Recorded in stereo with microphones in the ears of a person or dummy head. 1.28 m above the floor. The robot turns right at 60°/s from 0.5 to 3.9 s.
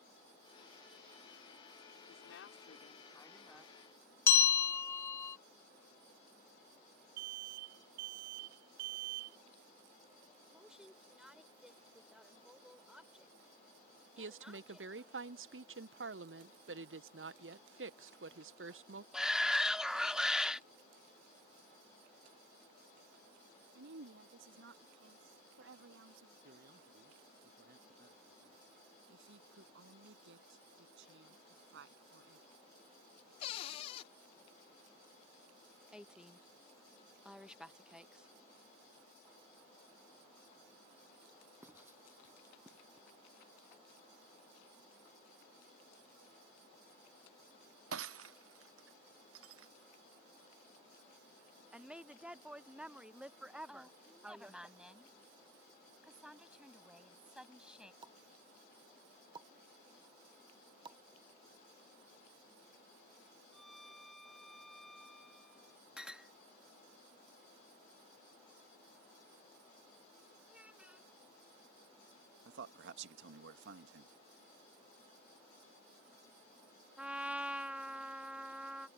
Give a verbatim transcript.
He's mastered it. Tight enough. Motion cannot exist without a mobile object. He is to make a very fine speech in Parliament, but it is not yet fixed what his first mo- In India, this is not the case for every ounce of curiosity, and perhaps the better. If he could only get a chair to fight forever. eighteen. Irish batter cakes. And may the dead boy's memory live forever. Oh, never mind then. Cassandra turned away in sudden shame. I thought perhaps you could tell me where to find him.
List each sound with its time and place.
2.1 s a woman speaking: 105° left; by 3.7 s 160° right
4.3 s a bell: 25° left (ahead or behind)
7.2 s an alarm: 75° right (ahead or behind)
10.5 s a woman speaking: 5° left (ahead or behind)
14.2 s a woman speaking: 65° right (ahead or behind)
19.1 s a shout: 10° right (ahead or behind)
23.8 s a woman speaking: 80° right
26.4 s a man speaking: 50° right (ahead or behind)
29.1 s a woman speaking: 75° right (ahead or behind)
33.4 s a cupboard door: 40° left (ahead or behind)
35.9 s a woman speaking: centre (ahead or behind)
41.6 s writing: 20° right (ahead or behind)
47.9 s breaking glass: 80° right
51.7 s a woman speaking: 15° right (ahead or behind)
53.7 s a woman speaking: 10° right (ahead or behind)
58.0 s a pop: 20° right (ahead or behind)
63.5 s a violin: 5° right (ahead or behind)
66.0 s a clink: 10° right (ahead or behind)
70.5 s a child speaking: 15° right (ahead or behind)
72.5 s a man speaking: 60° right (ahead or behind)
77.0 s a trumpet: 15° right (ahead or behind)